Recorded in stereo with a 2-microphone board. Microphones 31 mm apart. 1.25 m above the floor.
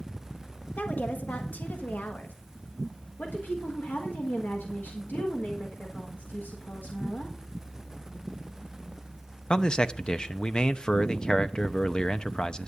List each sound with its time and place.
0.8 s a woman speaking: 60° left (ahead or behind), 1.3 m
3.2 s a woman speaking: 80° left, 1.4 m
9.5 s a man speaking: 30° left (ahead or behind), 0.6 m